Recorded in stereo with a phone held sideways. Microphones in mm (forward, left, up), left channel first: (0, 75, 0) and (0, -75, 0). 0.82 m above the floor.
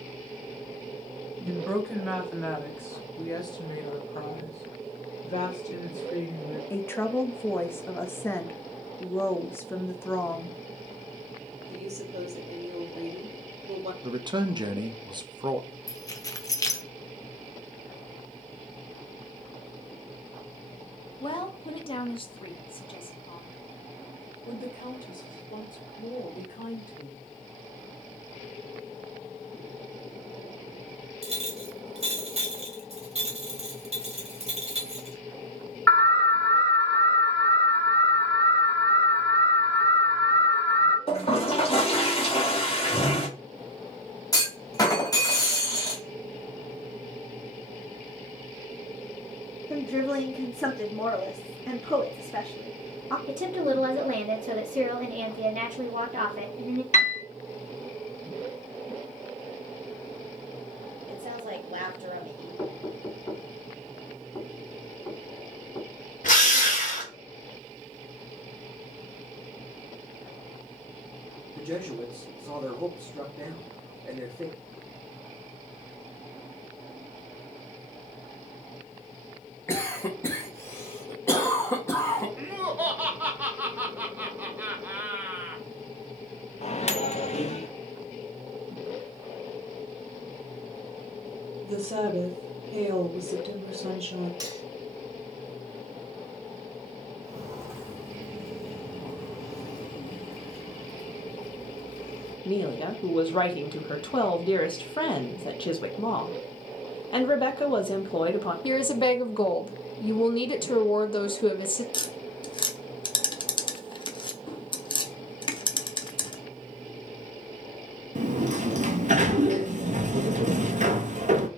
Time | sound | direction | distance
1.4 | a woman speaking | centre (ahead or behind) | 1.7 m
6.7 | a woman speaking | 15° left (ahead or behind) | 0.7 m
11.7 | a woman speaking | 55° right (ahead or behind) | 1.4 m
14.0 | a man speaking | 35° right (ahead or behind) | 0.6 m
15.9 | keys jangling | 25° left (ahead or behind) | 0.7 m
21.2 | a woman speaking | 40° left (ahead or behind) | 0.8 m
24.4 | a woman speaking | 75° left (ahead or behind) | 1.9 m
31.2 | a clink | 50° right (ahead or behind) | 1.2 m
35.9 | an alarm | 10° left (ahead or behind) | 1.9 m
41.1 | a toilet flushing | 45° left (ahead or behind) | 1.6 m
44.3 | a clunk | 25° left (ahead or behind) | 1.7 m
49.7 | a woman speaking | centre (ahead or behind) | 1.2 m
53.3 | a woman speaking | 65° right (ahead or behind) | 1.5 m
56.9 | a piano | 60° left (ahead or behind) | 1.4 m
61.1 | a woman speaking | 70° right (ahead or behind) | 1.8 m
62.6 | knocking | 30° left (ahead or behind) | 2 m
66.2 | a drill | 70° left (ahead or behind) | 1.7 m
71.5 | a man speaking | 5° right (ahead or behind) | 1.3 m
79.7 | a cough | 20° left (ahead or behind) | 1.5 m
82.4 | laughter | 15° right (ahead or behind) | 1.0 m
86.6 | a microwave | 50° left (ahead or behind) | 0.5 m
91.6 | a woman speaking | 50° right (ahead or behind) | 1.5 m
94.4 | cutlery clinking | 25° right (ahead or behind) | 1.2 m
97.2 | footsteps | 25° right (ahead or behind) | 1.6 m
102.5 | a woman speaking | 35° left (ahead or behind) | 0.8 m
108.6 | a woman speaking | 35° left (ahead or behind) | 0.6 m
111.9 | tapping | 35° left (ahead or behind) | 0.6 m
118.2 | a sliding door | 60° right (ahead or behind) | 0.5 m